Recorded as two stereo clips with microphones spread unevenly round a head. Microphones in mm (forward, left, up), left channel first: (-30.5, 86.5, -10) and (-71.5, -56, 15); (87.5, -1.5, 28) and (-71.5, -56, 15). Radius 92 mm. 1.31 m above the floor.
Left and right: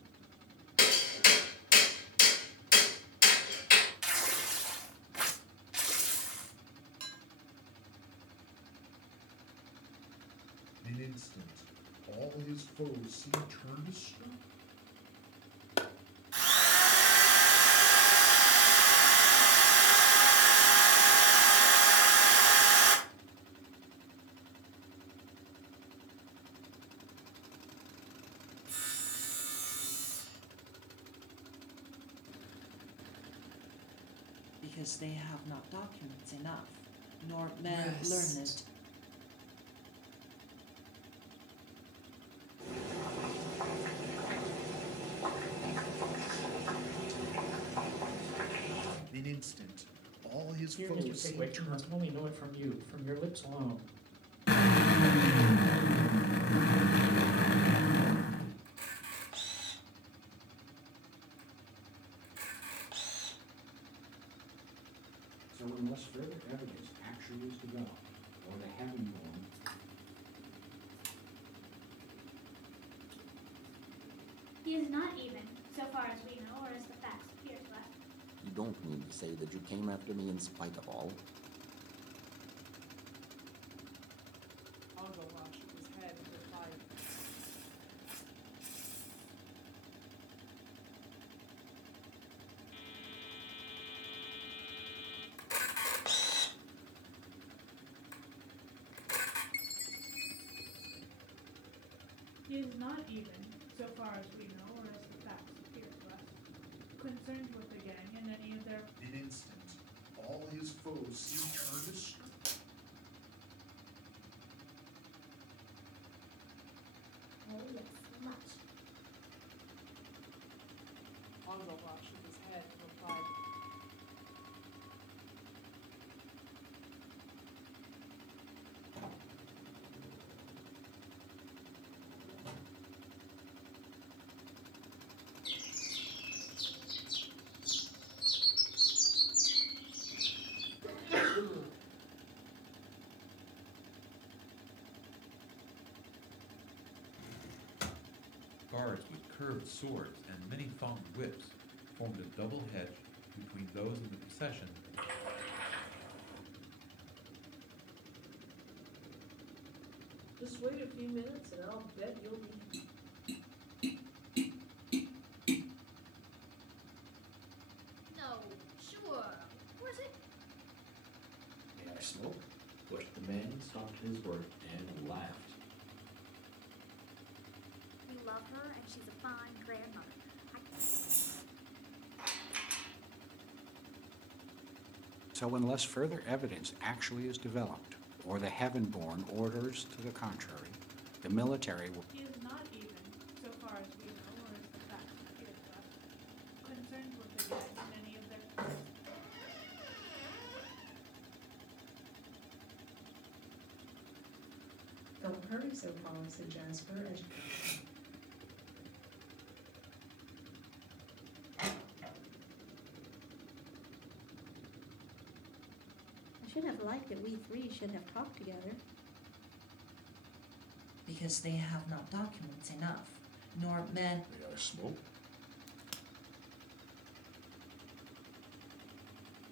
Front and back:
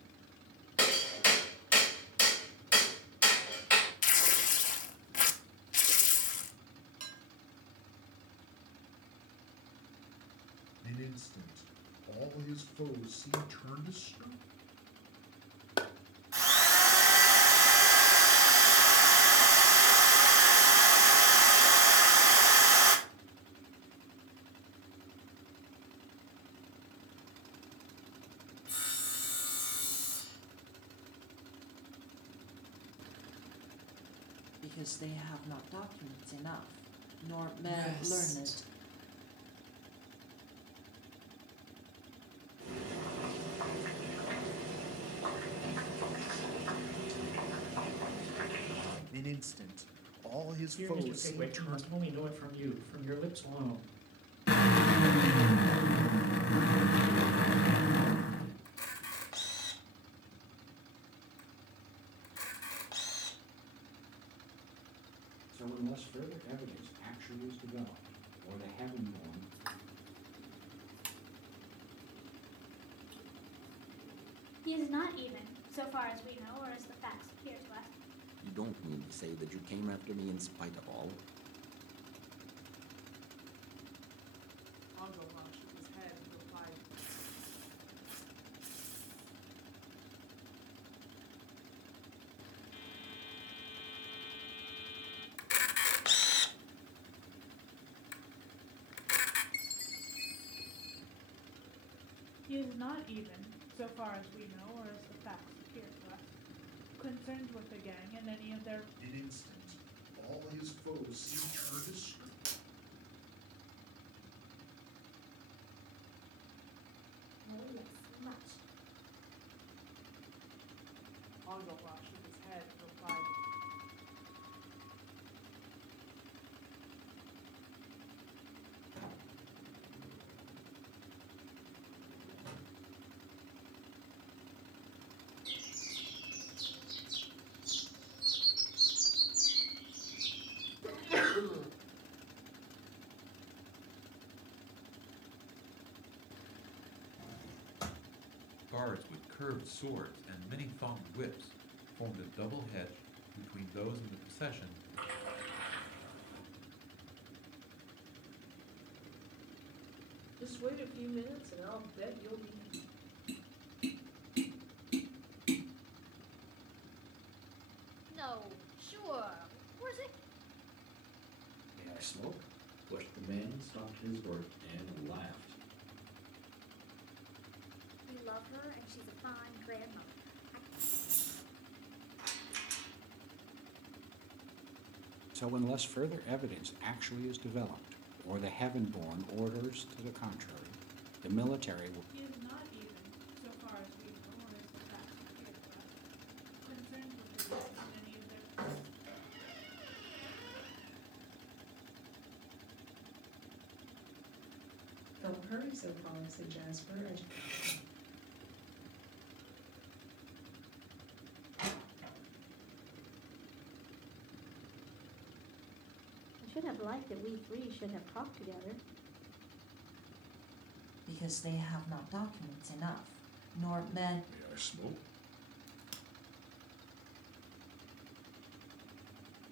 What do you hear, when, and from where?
0.8 s hammering: 95° left, 1.1 m
4.0 s tearing paper: 20° right, 0.5 m
7.0 s dishes clattering: 115° right, 1.6 m
10.8 s a man speaking: 45° left, 0.7 m
13.3 s chopping: 80° left, 0.6 m
16.3 s a drill: 90° right, 1.4 m
28.7 s sawing: 45° right, 1.5 m
34.6 s a woman speaking: 80° left, 0.6 m
37.6 s a woman speaking: 125° right, 4.5 m
42.6 s boiling: 175° right, 3 m
49.1 s a man speaking: 85° right, 0.6 m
50.8 s a man speaking: 165° right, 1.8 m
54.5 s a drill: 55° left, 0.8 m
58.6 s a camera shutter: 45° right, 1.3 m
65.5 s a man speaking: 110° right, 1.6 m
69.5 s a pop: 80° right, 0.8 m
74.7 s a woman speaking: 55° right, 1.4 m
78.4 s a man speaking: 170° right, 0.7 m
85.0 s a woman speaking: 150° right, 1.2 m
87.0 s tearing paper: 175° left, 5 m
92.7 s a buzzer: 35° left, 0.7 m
95.4 s a camera shutter: 5° left, 0.6 m
99.5 s a chime: 30° left, 0.8 m
102.5 s a woman speaking: 65° right, 0.9 m
109.0 s a man speaking: straight behind, 3.5 m
111.3 s tape being pulled: 160° right, 2.5 m
117.4 s a woman speaking: 130° right, 4 m
121.5 s a woman speaking: 120° left, 1.3 m
123.1 s a guitar: 5° right, 0.5 m
128.9 s a sliding door: 160° right, 2 m
135.4 s a bird: 130° left, 2.5 m
140.8 s a sneeze: 70° right, 2 m
147.2 s a drawer: 85° left, 0.8 m
148.7 s a man speaking: 55° left, 0.7 m
155.0 s a splash: 135° right, 4 m
160.4 s a woman speaking: 120° right, 3.5 m
162.7 s tapping: 155° right, 3.5 m
168.1 s a woman speaking: 80° right, 1.1 m
171.8 s a man speaking: 135° right, 1.9 m
173.2 s a man speaking: 155° left, 2.0 m
178.1 s a woman speaking: 65° left, 0.5 m
180.7 s keys jangling: 175° right, 0.6 m
182.2 s a rattle: straight behind, 0.7 m
185.3 s a man speaking: 160° left, 0.6 m
192.1 s a woman speaking: 170° left, 1.8 m
197.4 s a thud: straight behind, 2 m
199.1 s a squeak: 145° left, 2.0 m
205.2 s a woman speaking: 130° right, 4 m
207.3 s cutlery clinking: 65° right, 1.9 m
211.6 s crushing: 175° left, 5.5 m
216.4 s a woman speaking: 100° left, 0.7 m
221.1 s a woman speaking: 95° left, 1.1 m
224.3 s a man speaking: 170° right, 1.1 m
225.7 s a crack: 165° left, 1.0 m